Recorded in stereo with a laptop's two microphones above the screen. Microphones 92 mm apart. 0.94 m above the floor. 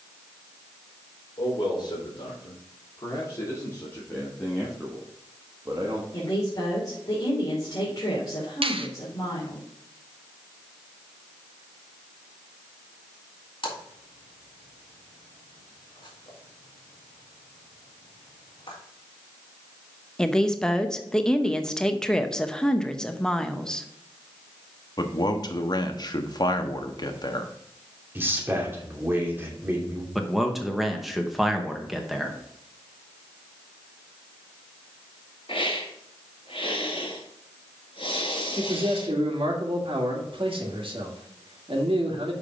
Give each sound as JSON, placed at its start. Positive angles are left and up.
{"t": 1.4, "sound": "a man speaking", "side_deg": 50, "distance_m": 4.0}
{"t": 6.1, "sound": "a woman speaking", "side_deg": 40, "distance_m": 3.0}
{"t": 8.6, "sound": "a finger snap", "side_deg": -70, "distance_m": 0.6}
{"t": 13.6, "sound": "a splash", "side_deg": 55, "distance_m": 2.0}
{"t": 20.2, "sound": "a woman speaking", "side_deg": 5, "distance_m": 0.6}
{"t": 25.0, "sound": "a man speaking", "side_deg": 45, "distance_m": 1.2}
{"t": 28.1, "sound": "a man speaking", "side_deg": -20, "distance_m": 2.5}
{"t": 30.1, "sound": "a man speaking", "side_deg": 0, "distance_m": 1.0}
{"t": 35.5, "sound": "a hiss", "side_deg": 60, "distance_m": 1.7}
{"t": 38.6, "sound": "a man speaking", "side_deg": -65, "distance_m": 2.0}